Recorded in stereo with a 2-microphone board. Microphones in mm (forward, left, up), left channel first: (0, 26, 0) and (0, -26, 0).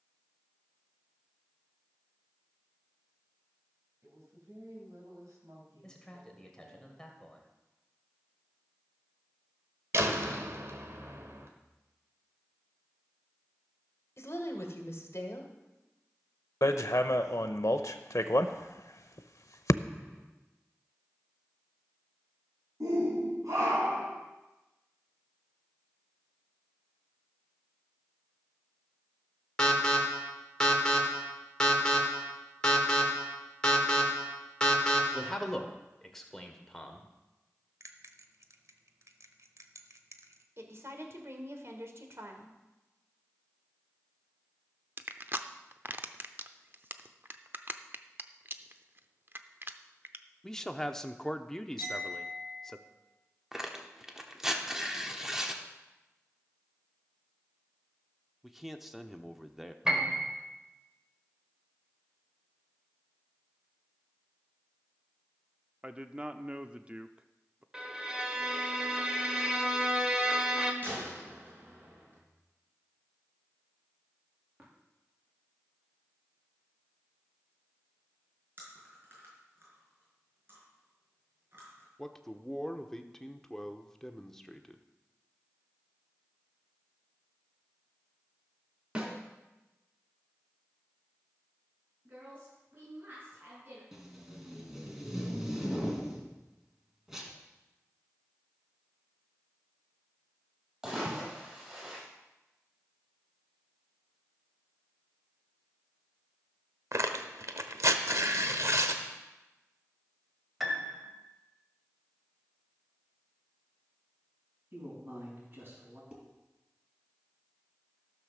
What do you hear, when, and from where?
4.0 s a woman speaking: 70° right (ahead or behind), 3.5 m
5.8 s a man speaking: 15° left (ahead or behind), 2 m
9.9 s a door slam: 60° right (ahead or behind), 1.5 m
14.2 s a woman speaking: 55° left (ahead or behind), 1.9 m
16.6 s hammering: 80° left, 0.7 m
22.8 s a shout: 65° right (ahead or behind), 3.5 m
29.6 s an alarm: 15° left (ahead or behind), 2.5 m
35.1 s a man speaking: 5° left (ahead or behind), 1.7 m
37.8 s a bell: 65° right (ahead or behind), 1.0 m
40.6 s a woman speaking: 55° right (ahead or behind), 1.8 m
45.0 s crushing: 45° right (ahead or behind), 0.6 m
50.4 s a man speaking: 10° left (ahead or behind), 0.7 m
51.8 s a clink: 30° right (ahead or behind), 6.5 m
53.5 s tearing paper: 10° right (ahead or behind), 1.1 m
58.4 s a man speaking: 5° right (ahead or behind), 0.8 m
59.9 s a piano: 10° right (ahead or behind), 2.5 m
65.8 s a man speaking: 20° right (ahead or behind), 0.6 m
67.7 s a violin: 15° right (ahead or behind), 1.3 m
70.8 s a door slam: 35° right (ahead or behind), 5 m
74.6 s tapping: 35° right (ahead or behind), 7 m
78.6 s chewing: 45° right (ahead or behind), 5.5 m
82.0 s a man speaking: 5° left (ahead or behind), 0.9 m
89.0 s a snare drum: 20° right (ahead or behind), 3.5 m
92.0 s a woman speaking: 40° right (ahead or behind), 6 m
93.9 s tape being pulled: 10° right (ahead or behind), 3 m
100.8 s a splash: 15° right (ahead or behind), 5.5 m
106.9 s tearing paper: 70° right (ahead or behind), 0.9 m
110.6 s a piano: 5° right (ahead or behind), 2.0 m
114.7 s a man speaking: 40° right (ahead or behind), 5 m
116.1 s dishes clattering: 25° right (ahead or behind), 3.5 m